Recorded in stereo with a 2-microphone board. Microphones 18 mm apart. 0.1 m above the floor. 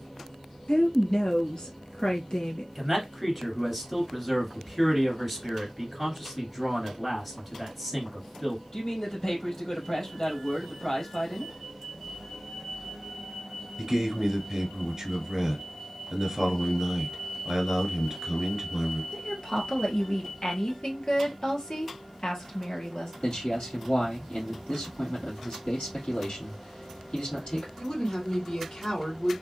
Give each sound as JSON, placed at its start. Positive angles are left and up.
{"t": 0.7, "sound": "a woman speaking", "side_deg": 50, "distance_m": 1.8}
{"t": 2.8, "sound": "a man speaking", "side_deg": 5, "distance_m": 1.9}
{"t": 8.7, "sound": "a man speaking", "side_deg": 40, "distance_m": 2.5}
{"t": 13.8, "sound": "a man speaking", "side_deg": -25, "distance_m": 1.2}
{"t": 19.1, "sound": "a woman speaking", "side_deg": 50, "distance_m": 2.0}
{"t": 23.2, "sound": "a man speaking", "side_deg": 55, "distance_m": 3.0}
{"t": 27.8, "sound": "a woman speaking", "side_deg": 60, "distance_m": 3.0}